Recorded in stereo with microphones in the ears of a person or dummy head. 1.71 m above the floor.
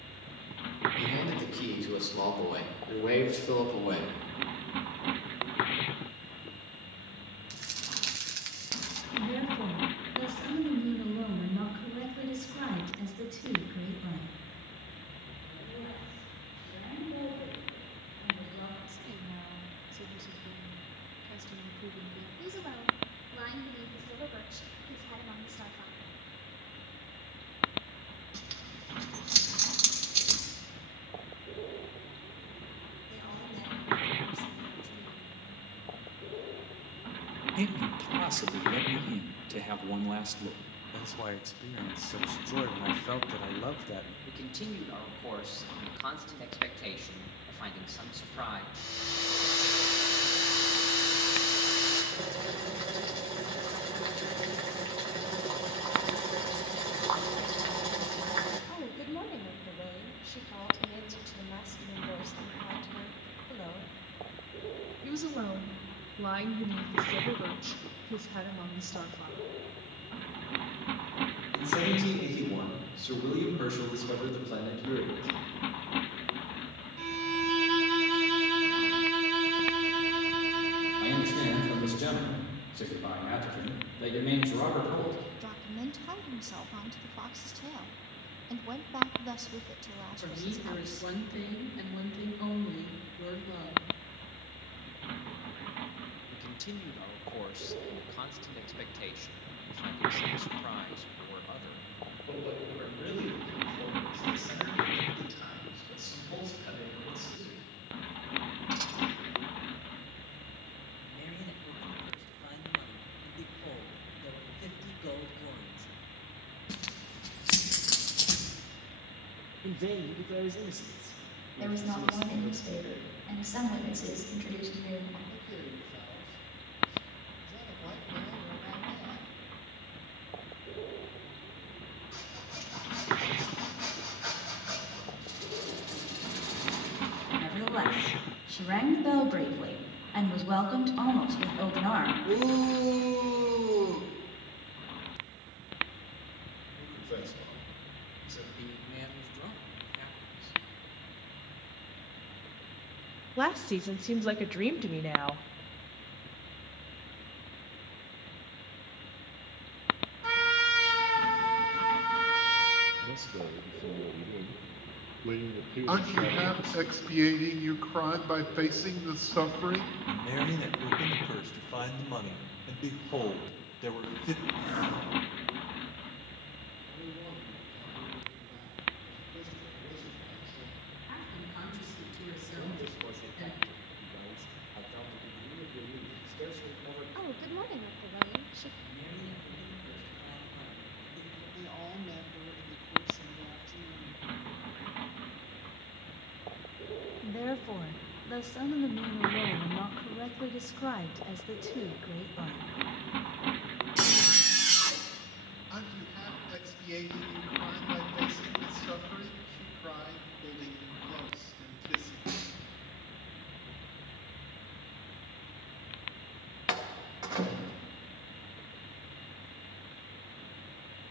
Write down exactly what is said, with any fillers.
He handed the key to a small boy, who waved Philip away. Therefore, the sun and the moon alone are not correctly described as the two great lights. Nevertheless, sharing boldly and with welcome. Stay now, said Missus Bingley, casting an approving glance. He was alone, lying beneath the silver birch, his head among the starflowers. Can't you possibly let me in to have one last look? That's why I experienced such joy when I felt that I loved that. We continued our course in the constant expectation of finding some surprise. Oh, good morning, Uncle William, she called in answer to the masculine voice that replied to her, hello. He was alone, lying beneath the silver birch, his head among the starflower. In seventeen eighty-one, Sir William Herschel discovered the planet Uranus. I understand from this gentleman, signifying Atherton, that your name's Robert Holt. Dropping then tied himself onto the fox's tail, and went back thus with it to Lazarus's house. For me there is one thing, and one thing only, your love. We continued our course in the constant expectation of finding some surprise or other. But what we were really looking for was the center page of the Times with some holes cut in it with scissors. Marian opened the purse to find the money, and behold, there were fifty gold coins. In vain he declared his innocence. There was not one in his favor, and some witnesses introduced new. Look here, you fellows, he said. Is that a white man or a white man? Nevertheless, she rang the bell bravely, and was welcomed almost with open arms. Ooh! Who confessed, Bob? He said the man was drunk with happiness. Last season seems like a dream to me now. Let's go, if you really do. Aren't you half expiating your crime by facing the suffering? And Marian had opened the purse to find the money, and behold, there were fifty... Only one of you got her looking back, but the pistol wasn't by his head. Half unconsciously to herself. When this was effected, he writes, I felt a degree of relief scarcely ever... Oh, good morning, Uncle William, she... And Marian had opened the purse to find the money, and behold... They all met her in the course of the afternoon. Therefore, the sun and the moon alone are not correctly described as the two great lights. Aren't you half expiating your crime by facing the suffering? She cried, holding him close and kissing him.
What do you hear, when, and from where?
1.0 s a man speaking: 70° left (ahead or behind), 5 m; by 4.2 s 45° left (ahead or behind), 3.5 m
7.5 s a crack: 60° right (ahead or behind), 1.0 m
9.1 s a woman speaking: 55° right (ahead or behind), 6 m
15.4 s a woman speaking: 60° left (ahead or behind), 6 m
18.9 s a woman speaking: 55° right (ahead or behind), 1.7 m
22.4 s a woman speaking: 25° right (ahead or behind), 1.7 m
28.3 s tearing paper: 35° right (ahead or behind), 1.9 m
33.1 s a woman speaking: 65° left (ahead or behind), 3.5 m
37.6 s a man speaking: 45° right (ahead or behind), 1.1 m
40.9 s a man speaking: 35° left (ahead or behind), 0.7 m
44.2 s a man speaking: centre (ahead or behind), 3 m
48.7 s a hair dryer: 25° left (ahead or behind), 5 m
52.1 s boiling: 30° right (ahead or behind), 1.2 m
58.7 s a woman speaking: 15° left (ahead or behind), 1.7 m
65.0 s a woman speaking: 65° right (ahead or behind), 1.4 m
71.5 s a man speaking: 40° left (ahead or behind), 7.5 m
77.0 s a violin: 40° right (ahead or behind), 1.2 m
81.0 s a man speaking: 40° left (ahead or behind), 2.5 m
85.4 s a woman speaking: 20° right (ahead or behind), 0.9 m
90.2 s a woman speaking: 70° left (ahead or behind), 3 m
96.3 s a man speaking: 55° left (ahead or behind), 0.7 m
102.3 s a man speaking: 50° left (ahead or behind), 8.5 m
108.7 s dishes clattering: 50° right (ahead or behind), 2.5 m
111.0 s a man speaking: 60° left (ahead or behind), 1.6 m
116.7 s tearing paper: 25° left (ahead or behind), 1.6 m
119.6 s a man speaking: 65° right (ahead or behind), 0.7 m
121.6 s a woman speaking: 10° right (ahead or behind), 6.5 m
125.3 s a man speaking: 10° left (ahead or behind), 5 m
132.1 s sawing: 10° right (ahead or behind), 5 m
135.2 s dishes clattering: 30° right (ahead or behind), 4 m
137.4 s a woman speaking: centre (ahead or behind), 3.5 m
142.2 s a shout: 65° right (ahead or behind), 1.1 m
146.8 s a man speaking: 65° left (ahead or behind), 4 m
148.6 s a man speaking: 55° left (ahead or behind), 1.6 m
153.4 s a woman speaking: 5° right (ahead or behind), 0.6 m
160.2 s a trumpet: 80° right, 3 m
163.0 s a man speaking: 55° right (ahead or behind), 0.7 m
165.9 s a man speaking: 10° right (ahead or behind), 1.0 m
170.1 s a man speaking: 25° left (ahead or behind), 1.4 m
174.4 s a whoosh: 60° left (ahead or behind), 2.5 m
176.9 s a man speaking: 10° right (ahead or behind), 3.5 m
181.1 s a woman speaking: 65° left (ahead or behind), 8 m
182.6 s a man speaking: 40° right (ahead or behind), 3 m
187.2 s a woman speaking: 75° right (ahead or behind), 0.7 m
188.8 s a man speaking: 40° left (ahead or behind), 9 m
191.5 s a woman speaking: 20° right (ahead or behind), 1.1 m
197.2 s a woman speaking: 15° left (ahead or behind), 0.7 m
204.0 s a zipper: 80° right, 0.7 m
205.7 s a man speaking: centre (ahead or behind), 3 m
212.3 s a snare drum: 50° right (ahead or behind), 0.7 m
216.7 s a door slam: 25° right (ahead or behind), 1.6 m